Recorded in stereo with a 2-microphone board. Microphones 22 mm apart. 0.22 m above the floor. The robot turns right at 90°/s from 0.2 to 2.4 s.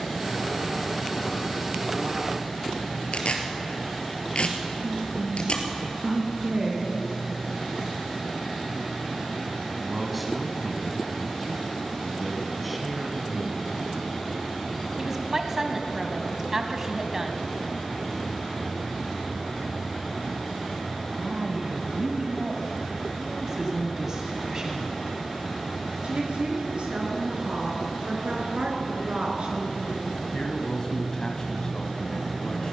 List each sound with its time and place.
3.1 s tearing paper: 60° left (ahead or behind), 2 m
4.8 s a woman speaking: 45° right (ahead or behind), 2.5 m
9.9 s a man speaking: centre (ahead or behind), 1.5 m
15.0 s a woman speaking: 20° right (ahead or behind), 1.4 m
21.2 s a woman speaking: 30° right (ahead or behind), 1.3 m
26.0 s a woman speaking: 60° right (ahead or behind), 3.5 m
30.3 s a man speaking: 30° left (ahead or behind), 1.1 m